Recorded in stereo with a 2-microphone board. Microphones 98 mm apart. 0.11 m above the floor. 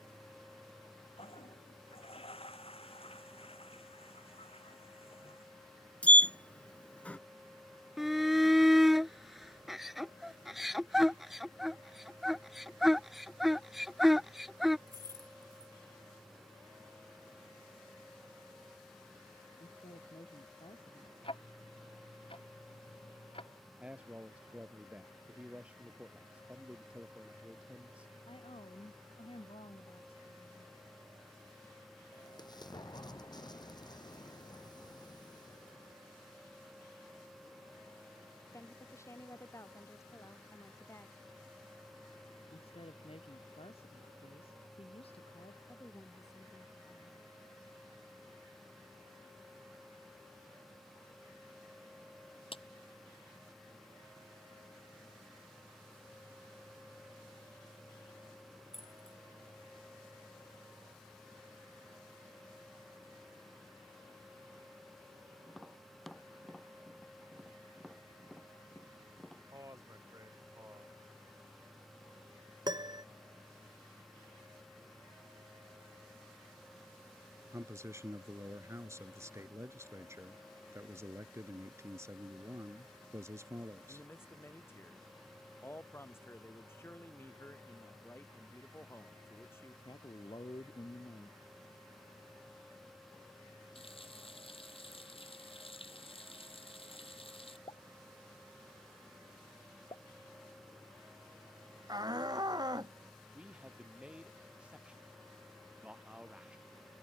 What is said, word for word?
I asked Wallace to drive me back, but he rushed from the courthouse, probably the telephone I heard him. I own. I am wrong about it. Then he put the chamois leather belt under his pillow and went to bed. Instead of making a fuss about this, he used to call everyone his something. Composition of the lower house of the state legislature that was elected in eighteen seventy-one was as follows. In the midst of many tears, all promised her they would surely meet her in that bright and beautiful home to which she would like a load in the night. Ah! We have been made exception, not our ration.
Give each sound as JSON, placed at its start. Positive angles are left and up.
{"t": 1.2, "sound": "a toilet flushing", "side_deg": 80}
{"t": 6.0, "sound": "a sliding door", "side_deg": 15}
{"t": 8.0, "sound": "a shout", "side_deg": 0}
{"t": 14.9, "sound": "keys jangling", "side_deg": -35}
{"t": 19.6, "sound": "a woman speaking", "side_deg": 65}
{"t": 21.2, "sound": "ticking", "side_deg": 70}
{"t": 23.8, "sound": "a man speaking", "side_deg": -15}
{"t": 28.3, "sound": "a woman speaking", "side_deg": 75}
{"t": 32.1, "sound": "an explosion", "side_deg": 45}
{"t": 38.5, "sound": "a woman speaking", "side_deg": 30}
{"t": 42.5, "sound": "a woman speaking", "side_deg": 85}
{"t": 45.7, "sound": "a woman speaking", "side_deg": 30}
{"t": 52.5, "sound": "a clap", "side_deg": 70}
{"t": 58.7, "sound": "keys jangling", "side_deg": 80}
{"t": 65.5, "sound": "tapping", "side_deg": 0}
{"t": 69.5, "sound": "a man speaking", "side_deg": -30}
{"t": 72.7, "sound": "a piano", "side_deg": -45}
{"t": 77.5, "sound": "a man speaking", "side_deg": -30}
{"t": 83.9, "sound": "a man speaking", "side_deg": 25}
{"t": 89.8, "sound": "a man speaking", "side_deg": 50}
{"t": 93.8, "sound": "a running tap", "side_deg": 70}
{"t": 97.7, "sound": "a pop", "side_deg": 65}
{"t": 101.9, "sound": "a shout", "side_deg": -40}
{"t": 103.3, "sound": "a man speaking", "side_deg": -10}